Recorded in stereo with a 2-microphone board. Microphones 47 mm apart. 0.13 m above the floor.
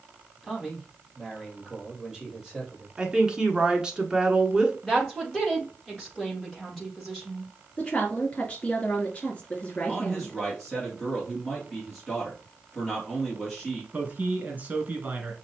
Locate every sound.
0.4 s a man speaking: 10° right (ahead or behind), 3.5 m
3.0 s a woman speaking: 15° right (ahead or behind), 1.1 m
4.8 s a woman speaking: 5° left (ahead or behind), 3.5 m
7.8 s a woman speaking: 30° left (ahead or behind), 2.5 m
9.9 s a man speaking: centre (ahead or behind), 3 m
13.9 s a man speaking: 35° right (ahead or behind), 1.6 m